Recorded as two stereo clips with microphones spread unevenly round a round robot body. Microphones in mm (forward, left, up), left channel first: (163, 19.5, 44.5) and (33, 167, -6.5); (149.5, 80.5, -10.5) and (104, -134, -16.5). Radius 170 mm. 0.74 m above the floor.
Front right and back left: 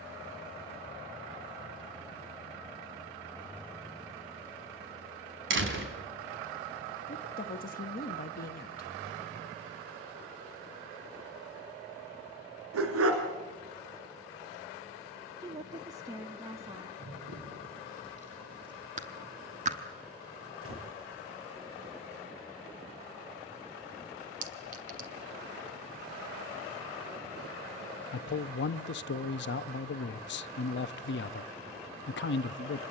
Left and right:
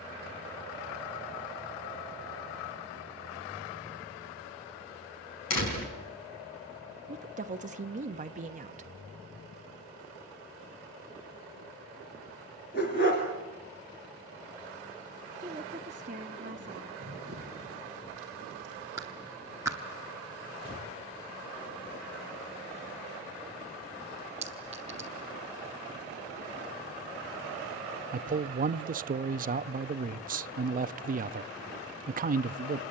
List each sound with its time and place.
5.5 s a door slam: 115° left, 4 m
7.1 s a woman speaking: 85° right, 0.9 m
12.7 s a dog barking: 140° left, 3 m
15.4 s a woman speaking: 165° right, 0.8 m
17.0 s running footsteps: 175° right, 3.5 m; by 18.9 s 145° right, 5 m
19.0 s a clap: straight behind, 1.1 m
20.6 s a gunshot: 165° left, 6.5 m
24.4 s a clink: 175° right, 0.9 m
28.1 s a man speaking: 70° right, 0.6 m